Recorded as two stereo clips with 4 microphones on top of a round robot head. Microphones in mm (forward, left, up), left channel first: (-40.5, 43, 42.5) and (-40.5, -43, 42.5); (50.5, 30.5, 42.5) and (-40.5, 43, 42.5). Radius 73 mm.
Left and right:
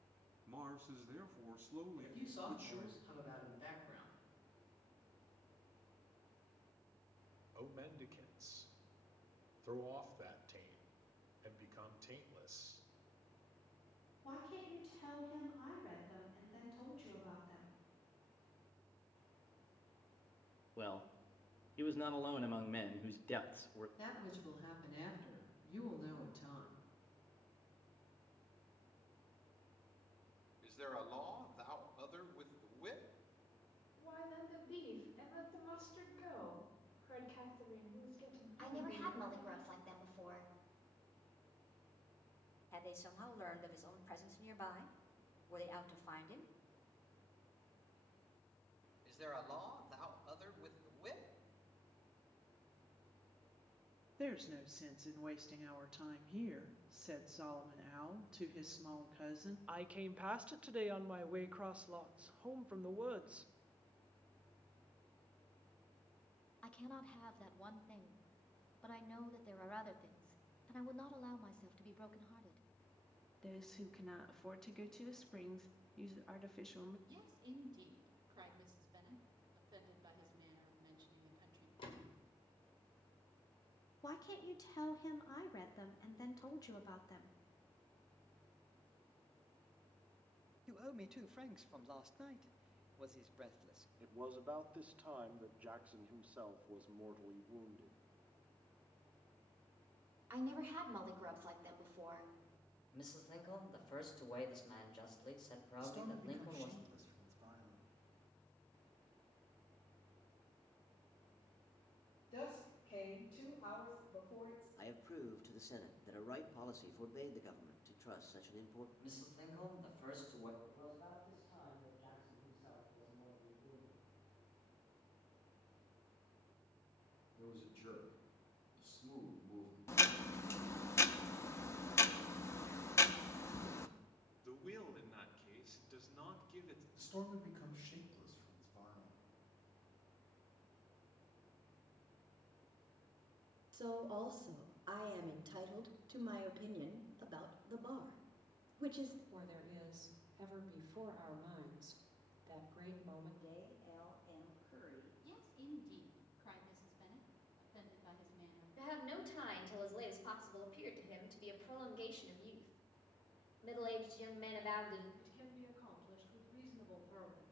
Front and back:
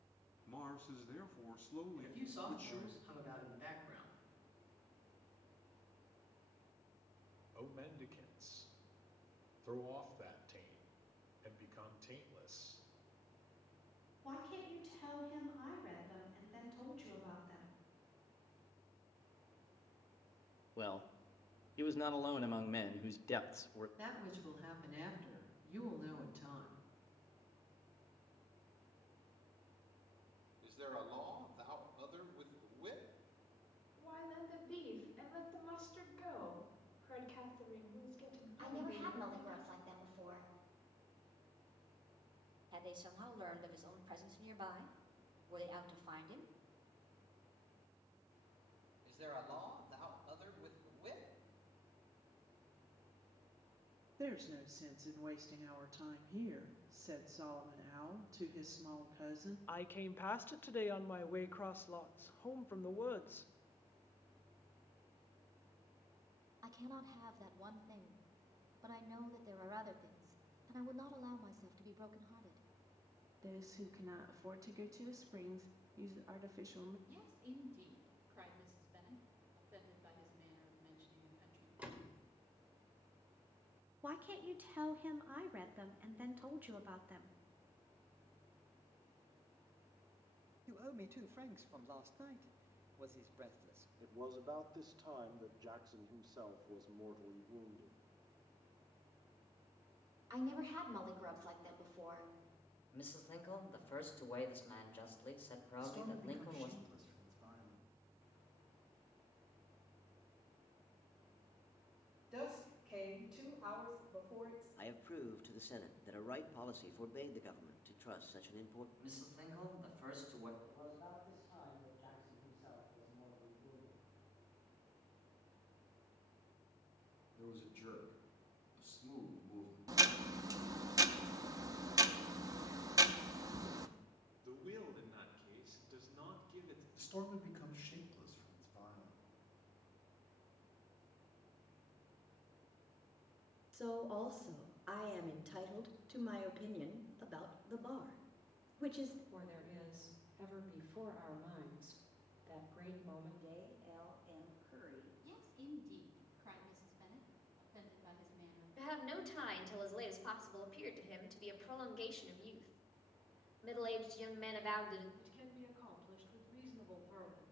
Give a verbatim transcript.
Mars is therefore slowly A few but sophomores surely. hung about in the background. O mendicants, throw off that taint and become taintless. Why can't you tell him I read them and then told you about them? Well, he was not alone among men whose depths were... That which will happen after, you will know in time. Is there a law, thou other with the whip? Why then the beef, and let the mustard go, cried Catherine, who was getting I never had mullet growth like them before. Had they somehow learned of his own presence nearby? Were they out to find him? Is there a law, thou other with the whip? There's no sense in wasting our time here, said Solomon Owl to his small cousin. I came past it today on my way across lots, home from the woods. I cannot have that one thing, but I know that there are other things, and I would not allow myself to be broken-hearted. Those who cannot afford to go to the springs use an artificial... Yes, indeed, cried Missus Bennet, offended by his manner of mentioning the country. Why can't you tell him I read them and then told you about them? You owe me two francs from last night, was his breathless. It was about this time that Jackson himself was mortally wounded. I never had mullet grubs like them before. Missus Lincoln, the first to weigh this man justly, said proudly that Lincoln was... Dusk came two hours before its... I have proved to the Senate that a right policy forbade the government to trust such an important... Missus Lincoln, the first to weigh... It was about this time that Jackson himself was mortally wounded. There was a jerk, a smooth movement. The will, in that case, does not give its... The storm had become shapeless from its violence. So also, I am entitled to my opinion about the bar, which is... For there is, ever before our minds, that great moment... J L M Curry. Yes, indeed, cried Missus Bennet, offended by his manner. To have no tie until as late as possible appeared to him to be a prolongation of youth. Middle-aged young men avowed that... It can be accomplished with reasonable thoroughness.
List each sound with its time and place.
0.5 s a man speaking: 60° right, 1.2 m
1.9 s a man speaking: 100° left, 6 m
7.5 s a man speaking: 135° right, 1.5 m
14.2 s a woman speaking: 80° left, 4.5 m
20.8 s a man speaking: 35° left, 0.8 m
24.0 s a woman speaking: 105° left, 4 m
30.6 s a man speaking: 165° left, 1.6 m
34.0 s a woman speaking: 70° left, 7 m
38.6 s a woman speaking: 170° left, 2 m
42.7 s a woman speaking: 145° left, 1.5 m
49.0 s a man speaking: straight behind, 2.5 m
54.2 s a woman speaking: 165° right, 0.8 m
59.7 s a woman speaking: 35° right, 0.6 m
66.6 s a woman speaking: 160° left, 1.1 m
73.4 s a woman speaking: 170° left, 0.9 m
77.1 s a woman speaking: 125° right, 2.5 m
81.8 s a door slam: 100° left, 1.8 m
84.0 s a woman speaking: 110° left, 0.9 m
90.7 s a man speaking: 165° right, 0.7 m
94.0 s a man speaking: 160° right, 1.0 m
100.3 s a woman speaking: 145° right, 1.6 m
102.9 s a man speaking: 60° left, 2 m
105.8 s a man speaking: 140° right, 2.5 m
112.3 s a woman speaking: 90° left, 3 m
114.8 s a man speaking: 50° left, 1.0 m
119.0 s a man speaking: 100° left, 6 m
120.6 s a man speaking: 60° left, 5.5 m
127.4 s a man speaking: 55° left, 4.5 m
129.9 s ticking: 140° left, 0.6 m
134.4 s a man speaking: 170° left, 2 m
136.9 s a man speaking: 55° left, 3 m
143.7 s a woman speaking: 120° right, 1.8 m
149.3 s a woman speaking: 125° right, 2.5 m
153.4 s a woman speaking: 115° left, 1.6 m
155.2 s a woman speaking: 120° left, 4 m
158.8 s a woman speaking: 75° left, 2.5 m
165.2 s a woman speaking: 100° left, 5 m